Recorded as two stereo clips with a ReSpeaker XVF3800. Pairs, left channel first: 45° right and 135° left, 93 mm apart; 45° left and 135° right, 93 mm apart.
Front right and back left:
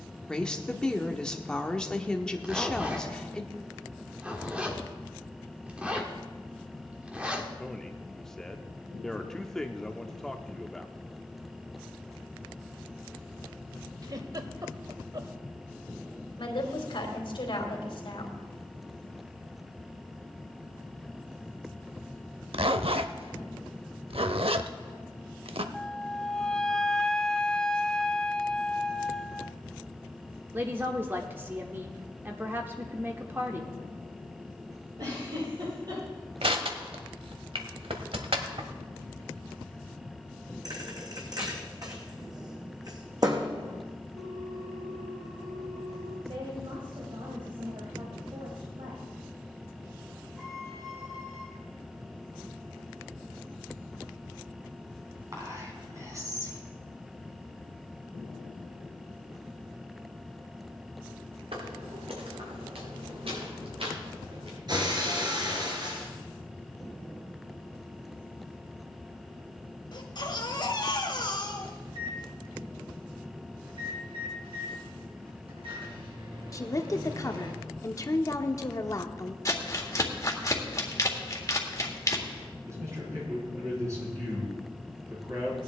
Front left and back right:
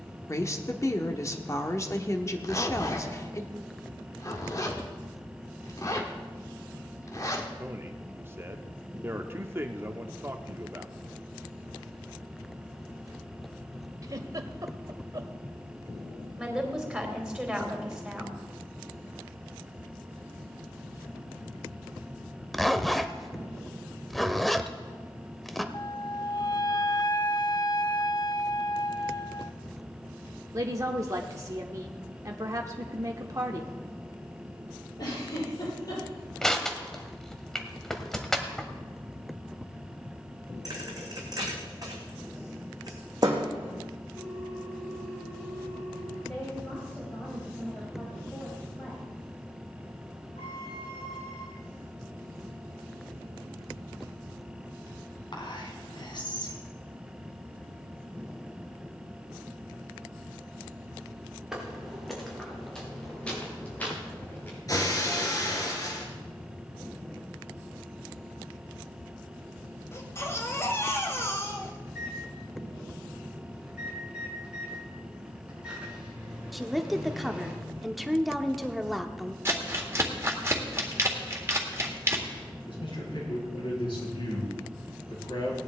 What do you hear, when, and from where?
0.3 s a woman speaking: 30° left, 1.0 m
2.4 s a zipper: 65° left, 1.5 m
7.6 s a man speaking: 125° right, 0.7 m
14.0 s a giggle: straight behind, 0.9 m
16.4 s a woman speaking: 50° right, 3 m
22.5 s a zipper: 135° left, 0.6 m
25.7 s a flute: 35° left, 0.7 m
30.5 s a woman speaking: 170° right, 0.9 m
35.0 s a giggle: 90° left, 7.5 m
36.4 s crushing: 130° left, 1.2 m
40.6 s a thud: straight behind, 2.5 m
44.2 s a ringtone: 155° left, 4.5 m
46.3 s a woman speaking: 115° left, 2.5 m
50.4 s a violin: 45° left, 5 m
55.3 s whispering: 80° left, 3.5 m
61.5 s footsteps: 145° left, 3.5 m; by 64.6 s 115° left, 5.5 m
64.7 s breaking glass: 95° left, 3 m
69.9 s a baby crying: 10° right, 1.9 m
71.8 s a microwave: 150° left, 5 m
76.5 s a woman speaking: 45° right, 0.8 m
79.5 s crumpling: 85° right, 1.9 m
82.7 s a man speaking: 75° left, 7.5 m